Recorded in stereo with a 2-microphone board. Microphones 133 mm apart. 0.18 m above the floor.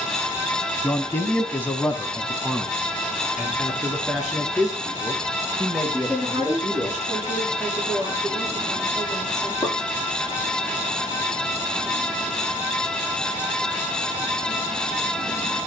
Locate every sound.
0.8 s a man speaking: 15° left (ahead or behind), 1.2 m; by 7.0 s 5° right (ahead or behind), 4 m
6.0 s a woman speaking: 5° left (ahead or behind), 4 m
9.6 s a pop: 25° left (ahead or behind), 8 m